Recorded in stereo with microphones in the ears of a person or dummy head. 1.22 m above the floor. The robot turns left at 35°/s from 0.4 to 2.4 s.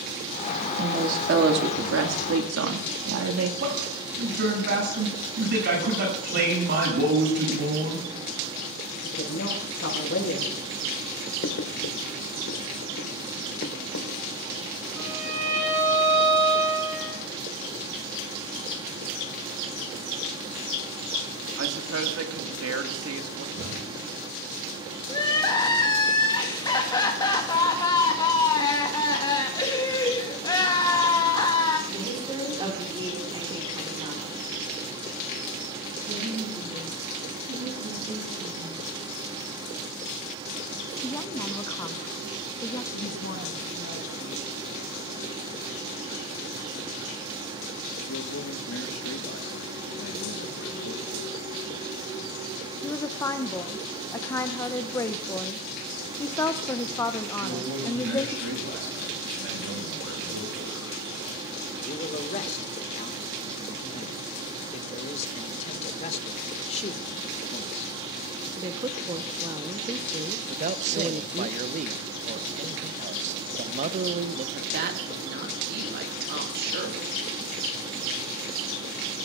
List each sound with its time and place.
0.8 s a woman speaking: 40° right, 2.0 m; by 3.5 s 100° right, 2.0 m
3.6 s a man speaking: 55° right (ahead or behind), 7 m
9.0 s a woman speaking: 70° left (ahead or behind), 6 m
11.4 s writing: 55° left (ahead or behind), 1.4 m
15.0 s a violin: 10° right (ahead or behind), 8 m
21.6 s a woman speaking: 80° right, 1.7 m
23.6 s an explosion: 70° right (ahead or behind), 4 m
25.1 s crying: 25° left (ahead or behind), 1.4 m
31.9 s a woman speaking: 25° right (ahead or behind), 4.5 m
36.0 s a woman speaking: 45° right (ahead or behind), 8 m
41.0 s a woman speaking: 20° left (ahead or behind), 0.8 m
42.9 s a woman speaking: 80° left, 7 m
48.1 s a man speaking: 75° left (ahead or behind), 1.4 m
52.8 s a woman speaking: 20° left (ahead or behind), 0.5 m
57.4 s a man speaking: 65° right (ahead or behind), 7.5 m
61.8 s a man speaking: 35° left (ahead or behind), 1.7 m
68.6 s a woman speaking: 25° right (ahead or behind), 0.7 m
70.5 s a man speaking: 45° right (ahead or behind), 0.8 m
74.5 s a woman speaking: 60° right (ahead or behind), 1.9 m